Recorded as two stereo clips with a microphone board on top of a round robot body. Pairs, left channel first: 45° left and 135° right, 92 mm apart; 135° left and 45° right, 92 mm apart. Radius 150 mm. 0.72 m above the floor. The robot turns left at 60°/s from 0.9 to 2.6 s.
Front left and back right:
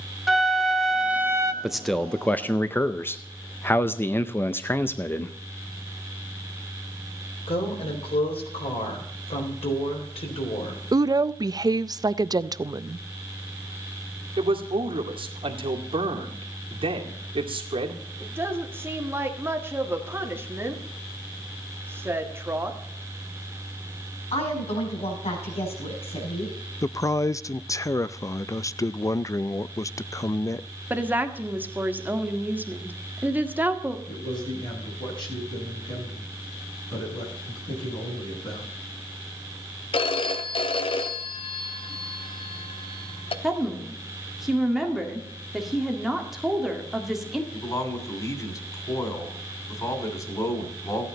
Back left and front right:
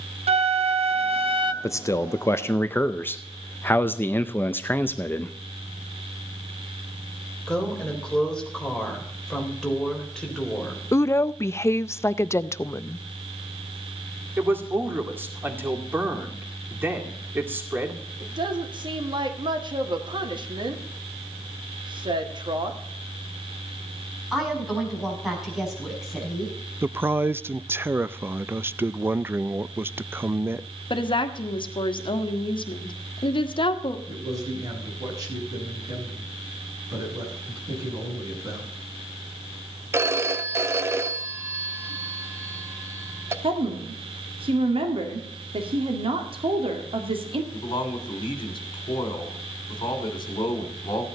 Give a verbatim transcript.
But still, the question recurs. How is the influence transmitted? Go in a closed car from door to door. Udo behaves like a gentleman. It was odorless until burned. Then it spread. It doesn't seem like much of a punishment, said Trot. I am going to walk back to Guestwick, said he. Surprised and terrified, I stood wondering what was to come next. But his acting was for his own amusement, and it is doubtful. It was the end of what she had been intending, but it left him thinking only of them. Suddenly, he remembered that he had not told her of this. In- along with the legions of toil, with all that is low and vulgar.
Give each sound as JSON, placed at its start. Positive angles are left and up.
{"t": 0.3, "sound": "a flute", "azimuth_deg": -45, "distance_m": 0.7}
{"t": 1.6, "sound": "a man speaking", "azimuth_deg": 145, "distance_m": 0.8}
{"t": 7.5, "sound": "a woman speaking", "azimuth_deg": 50, "distance_m": 4.0}
{"t": 10.9, "sound": "a woman speaking", "azimuth_deg": -170, "distance_m": 0.6}
{"t": 14.4, "sound": "a man speaking", "azimuth_deg": -115, "distance_m": 2.0}
{"t": 18.2, "sound": "a woman speaking", "azimuth_deg": -70, "distance_m": 2.0}
{"t": 24.3, "sound": "a woman speaking", "azimuth_deg": 40, "distance_m": 6.0}
{"t": 26.8, "sound": "a man speaking", "azimuth_deg": 10, "distance_m": 0.6}
{"t": 30.9, "sound": "a woman speaking", "azimuth_deg": 155, "distance_m": 1.5}
{"t": 34.1, "sound": "a man speaking", "azimuth_deg": 5, "distance_m": 7.0}
{"t": 39.9, "sound": "a phone ringing", "azimuth_deg": 20, "distance_m": 0.9}
{"t": 43.4, "sound": "a woman speaking", "azimuth_deg": -50, "distance_m": 2.5}
{"t": 47.5, "sound": "a man speaking", "azimuth_deg": 95, "distance_m": 3.0}